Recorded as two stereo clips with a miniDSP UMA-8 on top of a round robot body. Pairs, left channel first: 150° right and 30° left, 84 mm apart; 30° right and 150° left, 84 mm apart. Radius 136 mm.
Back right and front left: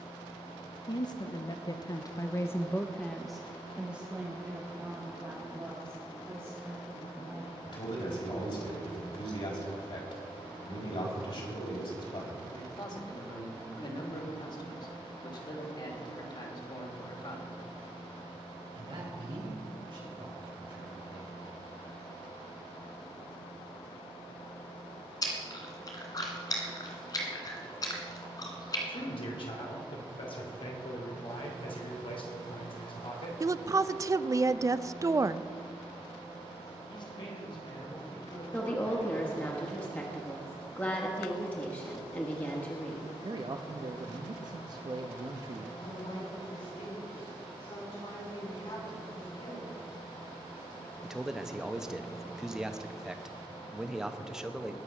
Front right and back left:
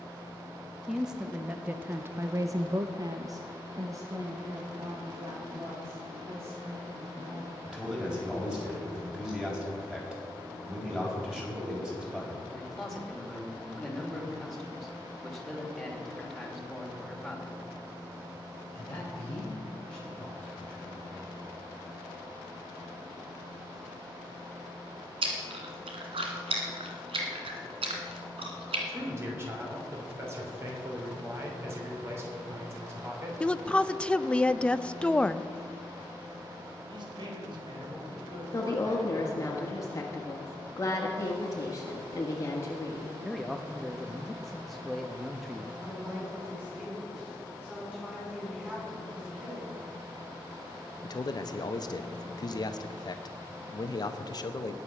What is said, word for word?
He instantly met the attempt by raising both hands and displaying nearly long black gloves placed directly at the mouth. I told it as he always did, with enthusiastic effect, and then he offered to show the ladies his button. I deposited the load in a number of customers, which Lily added to her times four and forty-five. Can that be? She thought, dreamily. True, dear child, the professor thankfully replied as he replaced the coins in his pocket. He looked positively at death's door. These paintings, Mary. So the old nurse nodded her spectacles, glad at the invitation, and began to read. Very often there's a magnificent display of young trees. He told it as he always did, with enthusiastic effect, and when he offered to show the lady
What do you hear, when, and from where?
0.9 s a woman speaking: 125° right, 1.3 m; by 7.5 s 90° left, 3.5 m
7.7 s a man speaking: 125° right, 4 m
12.5 s a man speaking: 115° right, 2.5 m
18.7 s a man speaking: 55° left, 4 m
25.2 s chewing: 160° left, 2 m
28.9 s a man speaking: 150° right, 3 m
33.4 s a woman speaking: 40° left, 0.6 m
36.9 s a man speaking: straight behind, 3 m
38.5 s a woman speaking: 80° right, 1.6 m
43.2 s a man speaking: 60° left, 0.8 m
45.8 s a woman speaking: 135° right, 7 m
51.0 s a man speaking: 55° right, 1.0 m